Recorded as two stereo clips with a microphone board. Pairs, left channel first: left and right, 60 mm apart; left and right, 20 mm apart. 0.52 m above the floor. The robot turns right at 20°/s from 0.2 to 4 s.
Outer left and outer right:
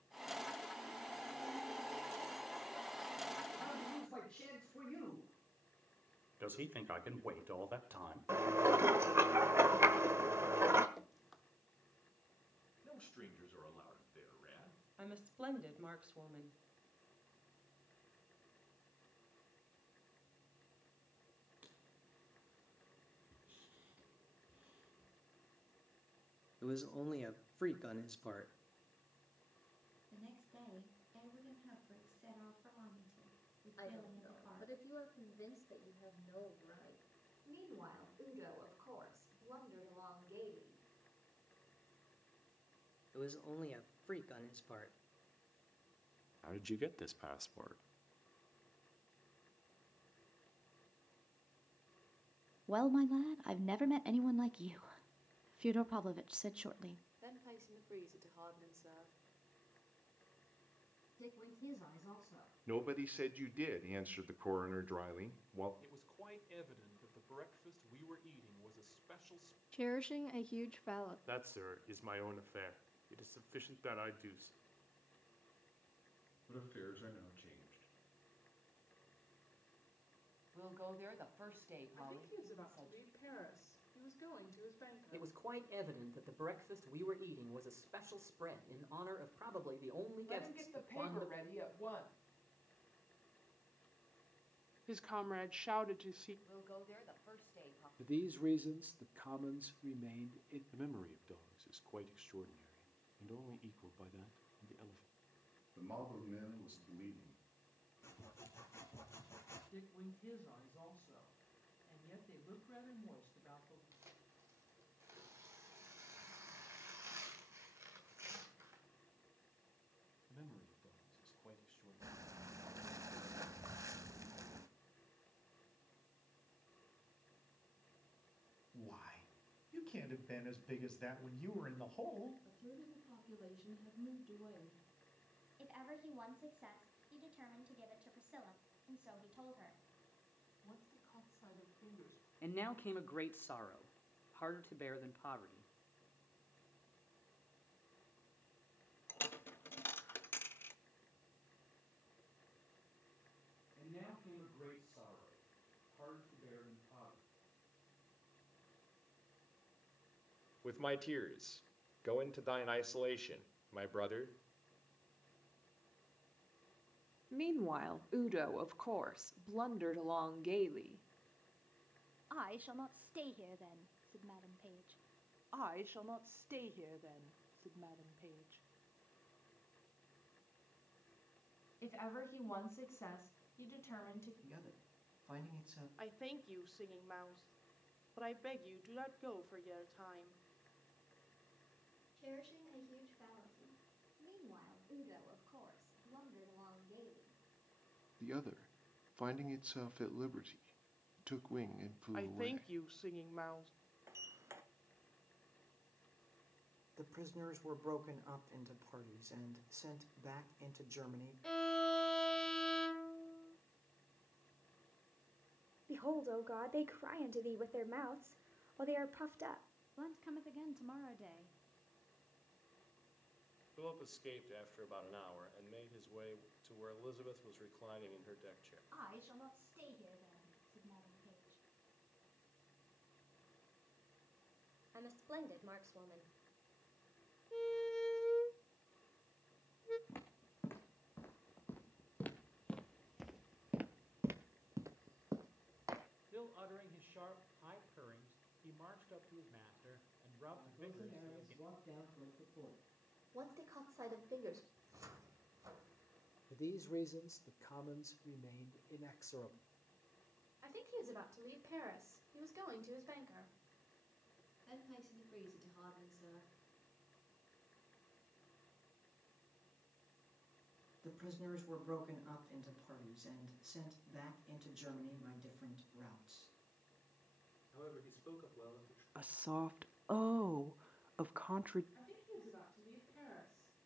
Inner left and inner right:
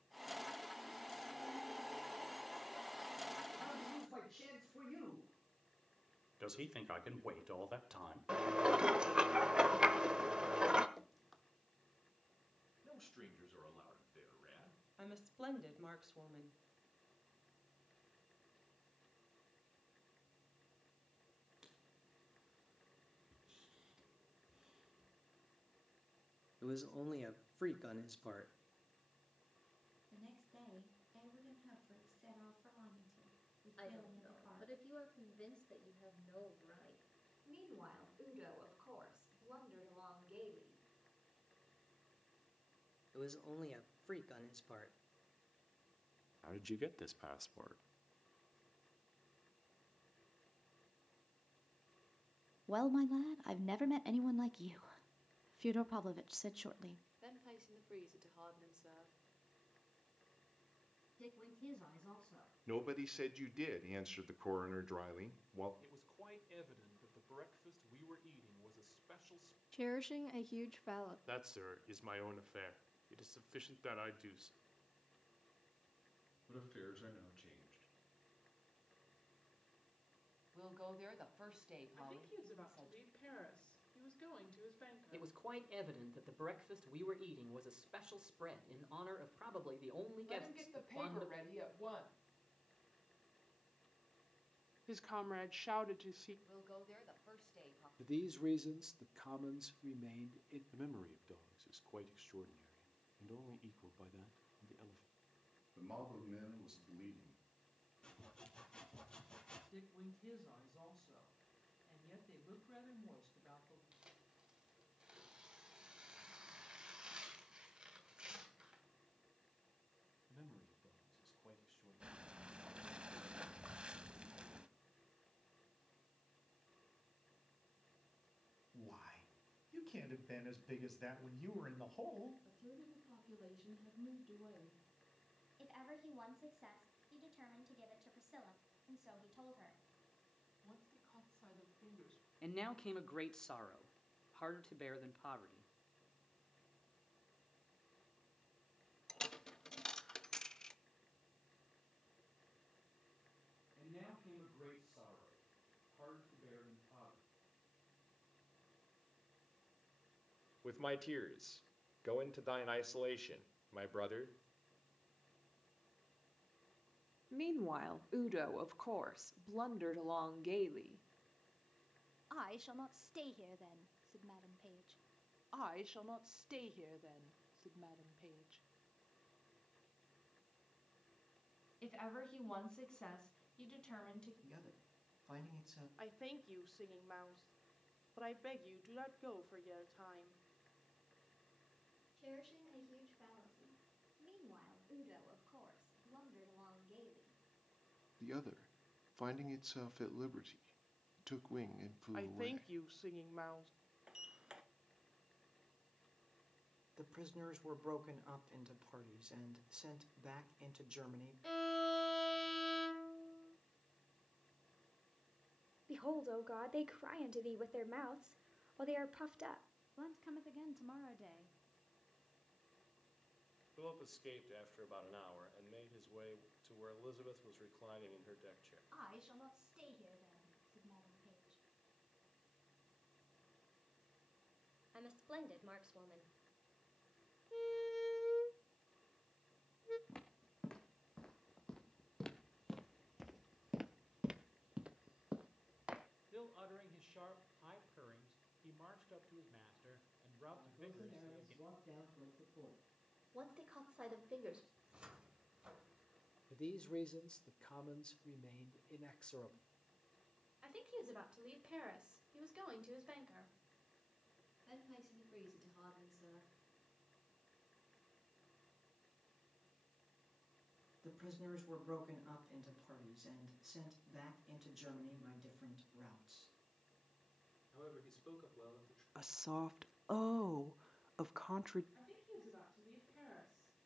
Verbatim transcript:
My chance for you. Does he think I can wait all that time? No strangers are allowed up there, Rad. I'm a splendid markswoman. It was only a freak on his part. The next day, Edward and Humphrey set off for Longington with Billy in the car. But if you are convinced that you have no right... Meanwhile, Udo, of course, blundered along gaily. It was only a freak on his part. How did you get this passport? Well, my lad, I've never met anyone like you, Fyodor Pavlovich said shortly. Then place in the freezer to harden and serve. Dick winked his eyes also. Nobody said you did, answered the coroner dryly. Well, it was quite evident that the breakfast we were eating was a special... Cherishing a huge phallus. That, sir, is my own affair. It is sufficient that I do so. But affairs are now changed. We'll go there the first day, Polly. I think he was about to leave Paris. He was going to his banquet. It was quite evident that the breakfast we were eating was a special spread in honor of probably the only guest... Let him get the paper ready at one. His comrades shouted to see... We'll go there the first day, Polly. For these reasons, the Commons remained in... The memory of dogs is quite extraordinary, and only equaled by that of the elephant. The mob of men was bleeding. Dick winked his eyes also, and yet they looked rather moist about the... The memory of dogs is quite extraordinary. Why? You can't have been as big as that when you were in the hole. A third of the population had moved away. If ever he won success, he determined to give it to Priscilla, and so he told her. What the cockside of fingers? And now came a great sorrow, harder to bear than poverty. And now came a great sorrow, harder to bear than poverty. With my tears, go into thine isolation, my brother. Meanwhile, Udo, of course, blundered along gaily. I shall not stay here, then, said Madame Page. I shall not stay here, then, said Madame Page. If ever he won success, he determined to... Together, finding it so... I thank you, Singing Mouse, but I beg you, do not go for yet a time. Cherishing a huge fallacy. Meanwhile, Udo, of course, blundered along gaily. The other, finding itself at liberty, took wing and flew I away. I thank you, Singing Mouse. The prisoners were broken up into parties and sent back into Germany. Behold, O God, they cry unto thee with their mouths, while they are puffed up. Blunt cometh again tomorrow day. Philip escaped after about an hour and made his way to where Elizabeth was reclining in her deck chair. I shall not stay here, then, said Madame Page. I'm a splendid markswoman. Still uttering his sharp, high purrings, he marched up to his master and rubbed vigorously against... walked down towards the fort. Once they caught sight of fingers. For these reasons, the Commons remained inexorable. I think he was about to leave Paris. He was going to his banker. Then place in the freezer to harden and serve. The prisoners were broken up into parties and sent back into Germany by different routes. However, he spoke up well of the... A soft oh of contradiction. I think he was about to leave Paris.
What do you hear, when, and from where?
3.6 s a man speaking: 25° left (ahead or behind), 10 m; by 5.3 s 15° left (ahead or behind), 10 m
6.4 s a man speaking: 35° right (ahead or behind), 2.5 m
8.3 s dishes clattering: 45° right (ahead or behind), 1.0 m
11.0 s dripping: 5° right (ahead or behind), 1.0 m
12.8 s a man speaking: 20° left (ahead or behind), 5 m
15.0 s a woman speaking: 20° right (ahead or behind), 2.5 m
21.6 s writing: 25° right (ahead or behind), 4.5 m
26.6 s a man speaking: 10° left (ahead or behind), 1.1 m
30.1 s a woman speaking: 15° right (ahead or behind), 7.5 m
33.8 s a woman speaking: 55° left (ahead or behind), 5.5 m
37.5 s a woman speaking: 55° right (ahead or behind), 5.5 m
43.1 s a man speaking: 20° left (ahead or behind), 1.4 m
46.4 s a man speaking: 5° left (ahead or behind), 0.8 m
52.7 s a woman speaking: 15° right (ahead or behind), 0.7 m
57.2 s a woman speaking: 50° right (ahead or behind), 1.9 m
61.2 s a woman speaking: 75° left (ahead or behind), 4.5 m
62.7 s a man speaking: 25° right (ahead or behind), 1.2 m
65.8 s a man speaking: 5° left (ahead or behind), 1.9 m
69.7 s a woman speaking: 15° left (ahead or behind), 0.7 m
71.3 s a man speaking: 40° right (ahead or behind), 1.3 m
76.5 s a man speaking: 35° left (ahead or behind), 6 m
80.5 s a woman speaking: 35° right (ahead or behind), 2.5 m
82.0 s a woman speaking: 60° left (ahead or behind), 6 m
85.1 s a man speaking: 55° right (ahead or behind), 2 m
90.3 s a woman speaking: 35° left (ahead or behind), 4.5 m
94.9 s a woman speaking: 15° right (ahead or behind), 0.8 m
96.5 s a woman speaking: 35° left (ahead or behind), 3 m
98.0 s a man speaking: 25° right (ahead or behind), 1.1 m
100.7 s a man speaking: 10° right (ahead or behind), 1.1 m
105.8 s a man speaking: 25° right (ahead or behind), 7.5 m
108.0 s sawing: 50° left (ahead or behind), 3.5 m
109.7 s a woman speaking: 25° left (ahead or behind), 8 m
113.9 s tearing paper: 45° right (ahead or behind), 3 m
120.3 s a man speaking: 15° left (ahead or behind), 3.5 m
122.0 s breathing: 60° right (ahead or behind), 0.8 m
128.7 s a man speaking: 15° left (ahead or behind), 3.5 m
132.4 s a woman speaking: 10° right (ahead or behind), 7 m
135.6 s a woman speaking: 20° right (ahead or behind), 3 m
140.6 s a woman speaking: 55° left (ahead or behind), 5.5 m
142.4 s a man speaking: 35° left (ahead or behind), 1.1 m
149.1 s a dropped coin: 40° left (ahead or behind), 0.5 m
153.8 s a man speaking: 10° left (ahead or behind), 9 m
160.6 s a man speaking: 5° left (ahead or behind), 1.4 m
167.3 s a woman speaking: 15° right (ahead or behind), 1.1 m
172.3 s a woman speaking: 25° right (ahead or behind), 0.7 m
175.5 s a woman speaking: 40° right (ahead or behind), 0.9 m
181.8 s a woman speaking: 50° left (ahead or behind), 4 m
184.4 s a man speaking: 20° right (ahead or behind), 4 m
186.0 s a woman speaking: 5° right (ahead or behind), 1.4 m
192.2 s a woman speaking: centre (ahead or behind), 9.5 m
194.2 s a woman speaking: 55° right (ahead or behind), 4.5 m
198.2 s a man speaking: 20° right (ahead or behind), 1.0 m
202.1 s a woman speaking: 10° left (ahead or behind), 0.8 m
204.1 s a sliding door: 50° right (ahead or behind), 1.0 m
207.0 s a man speaking: 55° right (ahead or behind), 1.6 m
211.4 s a violin: 10° left (ahead or behind), 0.6 m
215.9 s a woman speaking: 40° right (ahead or behind), 1.4 m
220.0 s a woman speaking: 10° right (ahead or behind), 1.0 m
223.8 s a man speaking: centre (ahead or behind), 2.5 m
228.9 s a woman speaking: 35° right (ahead or behind), 5 m
234.9 s a woman speaking: 55° right (ahead or behind), 1.9 m
237.5 s a squeak: 10° left (ahead or behind), 0.6 m
240.1 s footsteps: 45° left (ahead or behind), 2.0 m; by 246.0 s 65° right (ahead or behind), 1.4 m
246.3 s a man speaking: 30° right (ahead or behind), 1.8 m
250.6 s a man speaking: centre (ahead or behind), 5.5 m
253.3 s a woman speaking: 65° right (ahead or behind), 2 m
254.8 s a cupboard door: 65° right (ahead or behind), 2.5 m
256.5 s a man speaking: 60° left (ahead or behind), 1.6 m
260.6 s a woman speaking: 55° right (ahead or behind), 2.5 m
264.7 s a woman speaking: 5° left (ahead or behind), 7 m
271.0 s a man speaking: 10° right (ahead or behind), 7 m
277.7 s a man speaking: 35° left (ahead or behind), 7.5 m
279.1 s a woman speaking: 25° right (ahead or behind), 0.7 m
281.9 s a woman speaking: 15° left (ahead or behind), 9 m